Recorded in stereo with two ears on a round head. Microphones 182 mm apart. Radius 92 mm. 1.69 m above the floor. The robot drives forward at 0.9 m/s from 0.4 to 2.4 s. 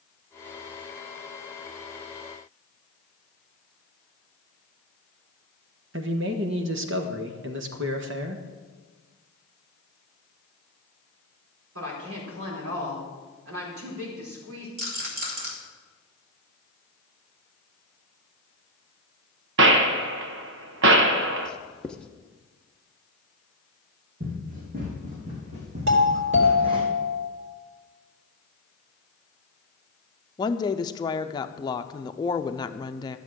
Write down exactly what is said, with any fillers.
Have you made any discovery in this queer affair? But I can't climb at all, and I'm too big to squeeze. One day this dryer got blocked and the ore would not run down.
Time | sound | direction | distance
5.9 | a man speaking | 60° right (ahead or behind) | 1.3 m
11.8 | a woman speaking | 80° right | 4.5 m
14.8 | a rattle | 45° right (ahead or behind) | 3 m
19.6 | a gunshot | 65° right (ahead or behind) | 1.1 m
21.4 | writing | 5° left (ahead or behind) | 0.8 m
24.2 | running footsteps | 50° right (ahead or behind) | 4.5 m
25.9 | a doorbell | 60° right (ahead or behind) | 3 m
30.4 | a woman speaking | 20° left (ahead or behind) | 0.6 m